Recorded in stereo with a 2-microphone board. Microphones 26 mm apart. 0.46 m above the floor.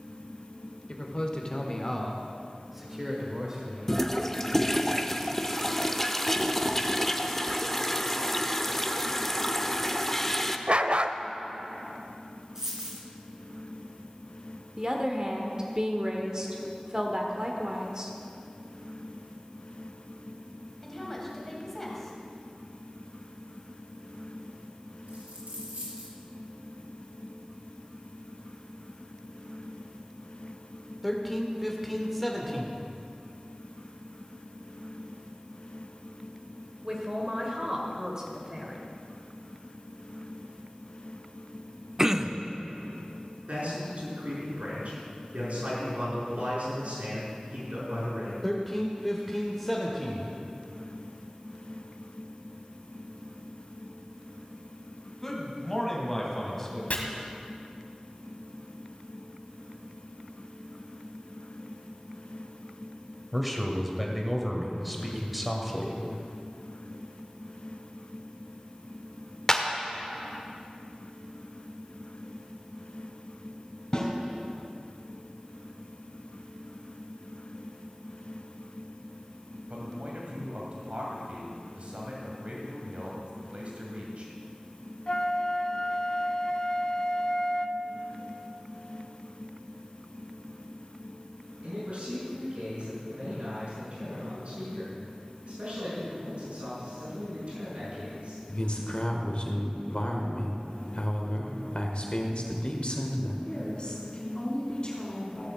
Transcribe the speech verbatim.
He proposed to tell me I'll secure a divorce for him. The other hand, being raised, fell back likewise. And how much did they possess? Thirteen, fifteen, seventeen. With all my heart, answered the fairy. Fastened to the creeping branch, the unsightly bundle lies in the sand, heaped up by the rain. Thirteen, fifteen, seventeen. Good morning, my fine student. Mercer was bending over me, speaking softly. Against the crowd which environed me, however, I experienced a deep sentiment. Yes.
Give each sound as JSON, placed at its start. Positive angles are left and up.
{"t": 0.9, "sound": "a man speaking", "side_deg": 45, "distance_m": 1.8}
{"t": 3.9, "sound": "a toilet flushing", "side_deg": 10, "distance_m": 0.6}
{"t": 10.7, "sound": "a dog barking", "side_deg": -50, "distance_m": 0.5}
{"t": 12.6, "sound": "a dropped coin", "side_deg": -20, "distance_m": 3.0}
{"t": 14.8, "sound": "a woman speaking", "side_deg": -30, "distance_m": 1.4}
{"t": 20.8, "sound": "a woman speaking", "side_deg": 10, "distance_m": 3.0}
{"t": 25.1, "sound": "a dropped coin", "side_deg": -75, "distance_m": 5.0}
{"t": 31.0, "sound": "a man speaking", "side_deg": -5, "distance_m": 1.8}
{"t": 36.8, "sound": "a man speaking", "side_deg": -25, "distance_m": 1.8}
{"t": 42.0, "sound": "throat clearing", "side_deg": -25, "distance_m": 0.5}
{"t": 43.5, "sound": "a man speaking", "side_deg": -65, "distance_m": 5.5}
{"t": 48.4, "sound": "a man speaking", "side_deg": 5, "distance_m": 1.3}
{"t": 55.2, "sound": "a man speaking", "side_deg": 15, "distance_m": 2.5}
{"t": 56.9, "sound": "chopping", "side_deg": 75, "distance_m": 1.6}
{"t": 63.3, "sound": "a man speaking", "side_deg": -5, "distance_m": 1.9}
{"t": 69.5, "sound": "a clap", "side_deg": 20, "distance_m": 1.3}
{"t": 73.9, "sound": "a snare drum", "side_deg": 30, "distance_m": 3.5}
{"t": 79.7, "sound": "a man speaking", "side_deg": -55, "distance_m": 2.0}
{"t": 85.1, "sound": "a flute", "side_deg": 35, "distance_m": 0.7}
{"t": 91.6, "sound": "a man speaking", "side_deg": -70, "distance_m": 5.0}
{"t": 98.5, "sound": "a man speaking", "side_deg": 50, "distance_m": 1.8}
{"t": 103.5, "sound": "a woman speaking", "side_deg": 40, "distance_m": 3.5}